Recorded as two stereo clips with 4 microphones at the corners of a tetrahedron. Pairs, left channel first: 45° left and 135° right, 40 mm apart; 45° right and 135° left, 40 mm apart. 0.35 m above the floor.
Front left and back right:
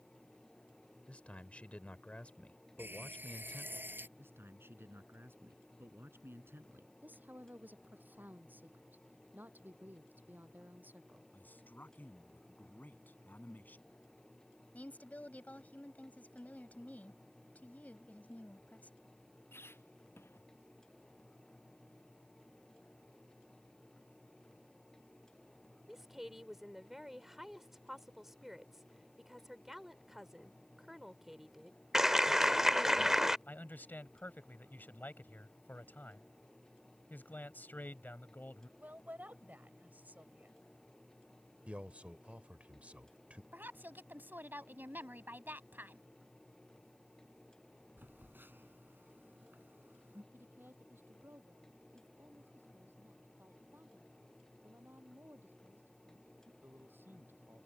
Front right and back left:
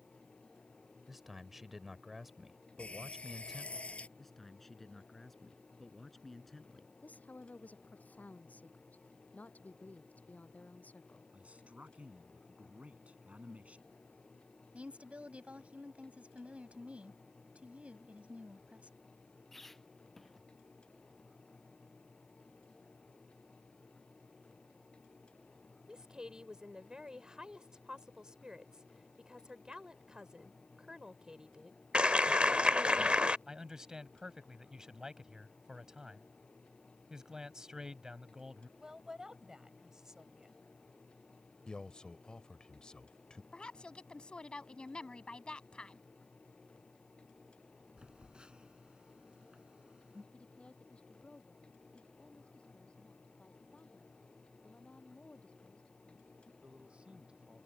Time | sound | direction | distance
1.1 | a man speaking | 55° left | ?
2.8 | a running tap | 105° right | ?
4.2 | a man speaking | 130° right | ?
7.0 | a woman speaking | 95° right | ?
11.3 | a man speaking | 80° left | ?
14.7 | a woman speaking | 85° left | ?
19.5 | a squeak | 40° left | ?
25.9 | a woman speaking | 155° left | ?
31.9 | a clap | 155° left | ?
33.5 | a man speaking | 65° left | ?
38.8 | a woman speaking | 155° right | ?
41.7 | a man speaking | 105° right | ?
43.5 | a woman speaking | 110° right | ?
48.0 | a phone buzzing | 160° right | ?
50.3 | a woman speaking | 110° right | ?
56.6 | a man speaking | 165° right | ?